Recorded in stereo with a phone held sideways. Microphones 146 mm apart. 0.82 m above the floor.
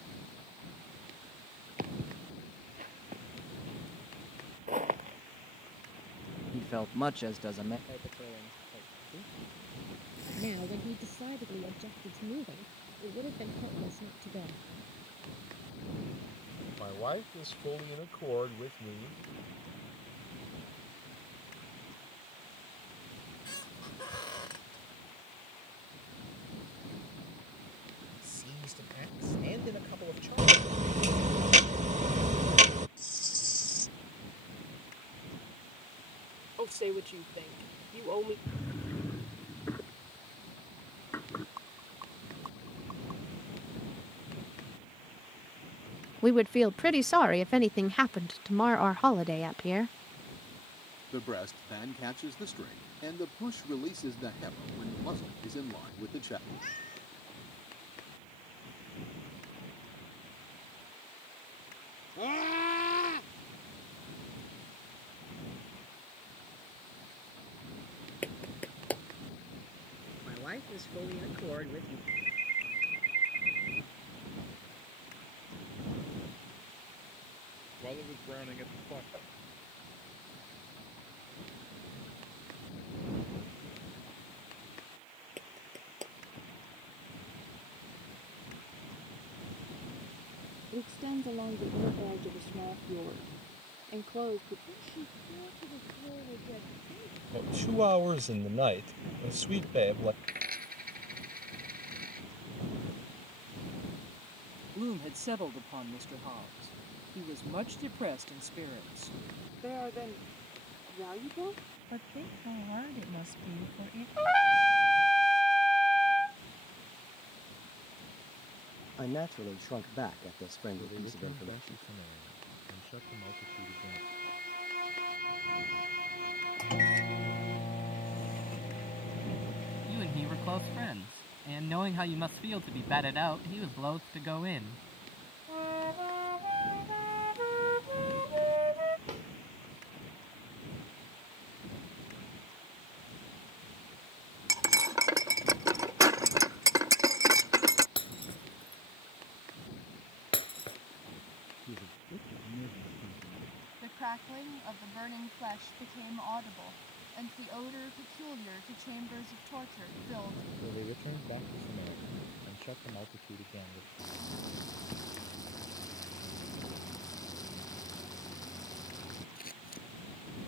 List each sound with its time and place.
1.8 s footsteps: 70° right (ahead or behind); by 5.2 s 60° right (ahead or behind)
6.5 s a man speaking: 5° left (ahead or behind)
7.9 s tearing paper: 20° left (ahead or behind)
10.4 s a woman speaking: 45° right (ahead or behind)
16.8 s a man speaking: 40° left (ahead or behind)
23.2 s a squeak: 30° left (ahead or behind)
28.1 s a man speaking: 80° right
30.4 s ticking: 55° right (ahead or behind)
33.0 s a rattle: 35° left (ahead or behind)
36.6 s a woman speaking: 45° right (ahead or behind)
38.5 s a drawer: 15° left (ahead or behind)
41.6 s a rattle: 20° right (ahead or behind)
46.2 s a woman speaking: 5° left (ahead or behind)
51.1 s a man speaking: 25° left (ahead or behind)
56.5 s a cat meowing: 65° left (ahead or behind)
62.2 s a scream: 70° left (ahead or behind)
68.2 s a clap: 10° left (ahead or behind)
70.2 s a man speaking: centre (ahead or behind)
72.1 s an alarm: 55° left (ahead or behind)
77.8 s a man speaking: 5° left (ahead or behind)
79.1 s a whoosh: 15° right (ahead or behind)
85.4 s a clap: 55° right (ahead or behind)
90.7 s a woman speaking: 55° right (ahead or behind)
94.7 s a woman speaking: 60° left (ahead or behind)
97.3 s a man speaking: 55° right (ahead or behind)
100.2 s a dropped coin: 85° right
104.8 s a woman speaking: 45° right (ahead or behind)
109.6 s a woman speaking: 5° right (ahead or behind)
111.9 s a woman speaking: 75° right (ahead or behind)
114.2 s a trumpet: centre (ahead or behind)
119.0 s a man speaking: 25° left (ahead or behind)
120.8 s a man speaking: 50° left (ahead or behind)
123.0 s a violin: 85° right
126.6 s a microwave: 65° left (ahead or behind)
129.9 s a man speaking: 10° right (ahead or behind)
135.5 s a flute: 45° right (ahead or behind)
139.1 s a drawer: 50° right (ahead or behind)
144.5 s cutlery clinking: 20° right (ahead or behind)
148.0 s breaking glass: 35° left (ahead or behind)
151.7 s a man speaking: 55° left (ahead or behind)
153.8 s a woman speaking: 25° right (ahead or behind)
160.6 s a man speaking: 45° left (ahead or behind)
164.0 s boiling: 25° left (ahead or behind)
169.3 s scissors: 80° left